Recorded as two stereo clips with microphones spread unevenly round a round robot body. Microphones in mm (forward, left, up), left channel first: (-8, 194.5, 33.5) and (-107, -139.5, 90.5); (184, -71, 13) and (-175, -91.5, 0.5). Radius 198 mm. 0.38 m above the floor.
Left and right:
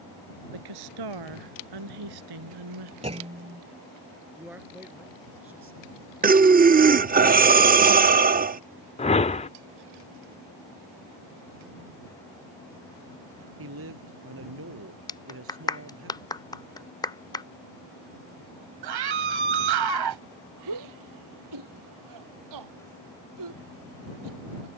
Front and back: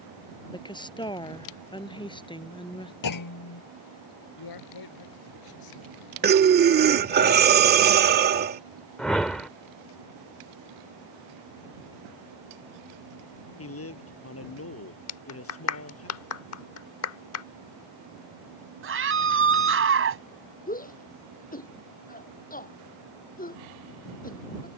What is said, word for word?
like a star, unhasting, unwet. You aren't able, she said. He lived on a knoll in a small house.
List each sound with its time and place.
0.5 s a woman speaking: 75° right
3.0 s a clunk: 30° right
4.4 s a man speaking: 20° right
6.2 s breathing: 165° right
9.0 s a whoosh: 90° left
13.6 s a man speaking: 50° right
15.1 s a clap: 15° left
18.8 s a scream: 125° right
20.7 s a shout: 65° right